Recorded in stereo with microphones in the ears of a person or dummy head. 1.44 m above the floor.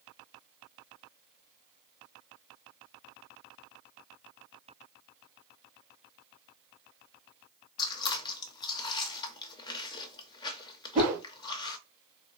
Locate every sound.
7.8 s chewing: 25° left (ahead or behind), 0.6 m
10.9 s a whoosh: 40° right (ahead or behind), 2.0 m